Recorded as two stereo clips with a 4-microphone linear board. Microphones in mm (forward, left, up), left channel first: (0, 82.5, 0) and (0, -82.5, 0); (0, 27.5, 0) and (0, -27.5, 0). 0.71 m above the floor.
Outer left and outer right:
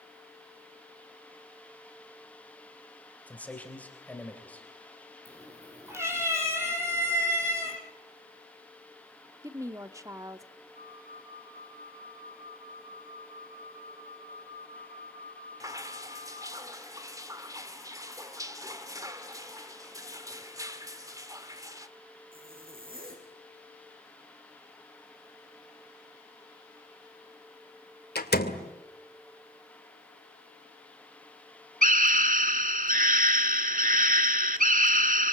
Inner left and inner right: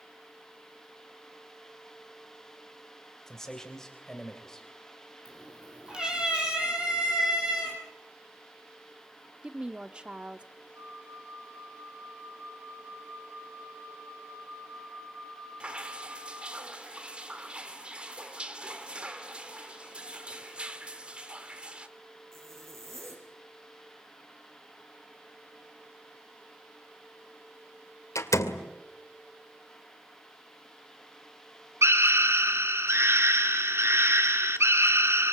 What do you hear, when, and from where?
3.3 s a man speaking: 10° left (ahead or behind), 3 m
5.2 s a cat meowing: 15° right (ahead or behind), 6.5 m
9.4 s a woman speaking: 20° right (ahead or behind), 1.4 m
10.8 s a flute: 60° right (ahead or behind), 4 m
15.6 s dripping: 20° right (ahead or behind), 1.5 m
22.3 s a zipper: 60° right (ahead or behind), 8 m
28.1 s a door slam: 75° left (ahead or behind), 2.5 m
31.8 s a scream: 55° right (ahead or behind), 1.8 m